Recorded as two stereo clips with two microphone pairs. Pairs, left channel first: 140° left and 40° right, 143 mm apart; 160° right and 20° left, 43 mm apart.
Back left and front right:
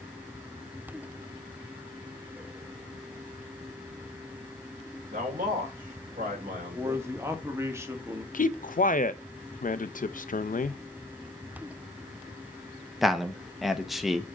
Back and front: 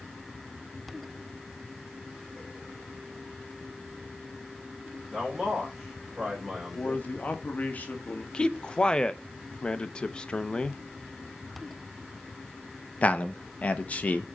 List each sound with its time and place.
5.1 s a man speaking: 55° right, 3 m
6.8 s a man speaking: 110° right, 1.5 m
8.3 s a man speaking: 135° left, 0.6 m
13.0 s a man speaking: 130° right, 0.9 m